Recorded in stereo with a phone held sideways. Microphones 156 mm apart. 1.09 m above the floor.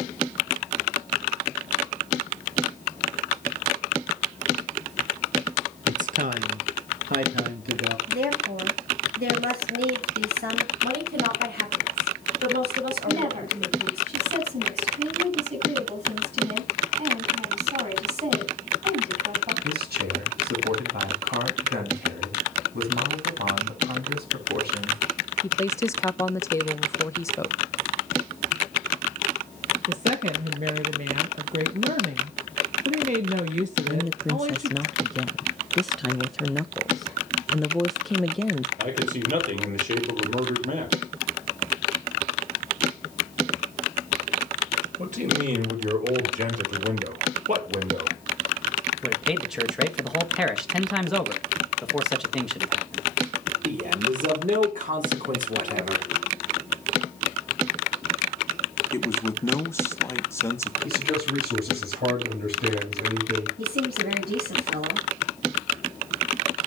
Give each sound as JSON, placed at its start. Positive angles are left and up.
{"t": 5.9, "sound": "a man speaking", "side_deg": -50, "distance_m": 0.9}
{"t": 8.1, "sound": "a woman speaking", "side_deg": -80, "distance_m": 6.5}
{"t": 10.8, "sound": "a woman speaking", "side_deg": -90, "distance_m": 5.0}
{"t": 13.1, "sound": "a woman speaking", "side_deg": -45, "distance_m": 6.5}
{"t": 19.6, "sound": "a man speaking", "side_deg": -85, "distance_m": 6.5}
{"t": 25.4, "sound": "a woman speaking", "side_deg": 20, "distance_m": 0.7}
{"t": 29.9, "sound": "a woman speaking", "side_deg": -50, "distance_m": 1.3}
{"t": 33.9, "sound": "a woman speaking", "side_deg": 0, "distance_m": 0.5}
{"t": 38.8, "sound": "a man speaking", "side_deg": -55, "distance_m": 4.0}
{"t": 45.0, "sound": "a man speaking", "side_deg": -55, "distance_m": 4.5}
{"t": 49.0, "sound": "a man speaking", "side_deg": -5, "distance_m": 1.5}
{"t": 53.6, "sound": "a man speaking", "side_deg": -55, "distance_m": 3.5}
{"t": 58.9, "sound": "a man speaking", "side_deg": 15, "distance_m": 1.3}
{"t": 60.8, "sound": "a man speaking", "side_deg": -85, "distance_m": 6.5}
{"t": 63.6, "sound": "a woman speaking", "side_deg": -85, "distance_m": 6.5}